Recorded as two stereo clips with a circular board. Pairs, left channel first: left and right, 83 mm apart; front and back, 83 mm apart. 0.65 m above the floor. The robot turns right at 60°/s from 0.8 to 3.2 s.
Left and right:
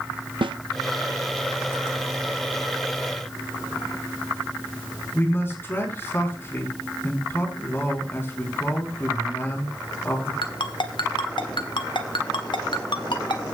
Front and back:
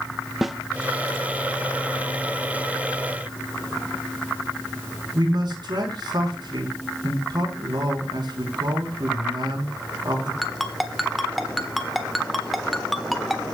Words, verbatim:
We must tread softly and talk low as we go to the man of the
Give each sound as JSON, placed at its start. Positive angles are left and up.
{"t": 0.4, "sound": "a snare drum", "azimuth_deg": -90, "distance_m": 0.6}
{"t": 5.2, "sound": "a man speaking", "azimuth_deg": 150, "distance_m": 5.0}
{"t": 10.4, "sound": "a ringtone", "azimuth_deg": 90, "distance_m": 1.4}